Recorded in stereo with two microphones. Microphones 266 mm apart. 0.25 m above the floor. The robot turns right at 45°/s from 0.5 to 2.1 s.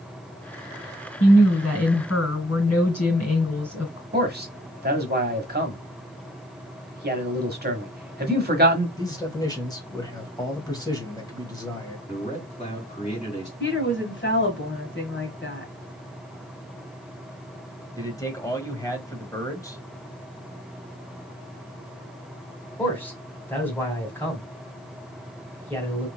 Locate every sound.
1.2 s a woman speaking: 65° left, 2.5 m; by 4.0 s 105° left, 2.5 m
4.1 s a man speaking: 35° right (ahead or behind), 1.1 m
9.0 s a man speaking: 15° left (ahead or behind), 1.4 m
12.1 s a man speaking: 20° left (ahead or behind), 1.8 m
13.6 s a woman speaking: 45° left (ahead or behind), 1.7 m
18.0 s a man speaking: 15° left (ahead or behind), 1.0 m
22.8 s a man speaking: 5° left (ahead or behind), 2.0 m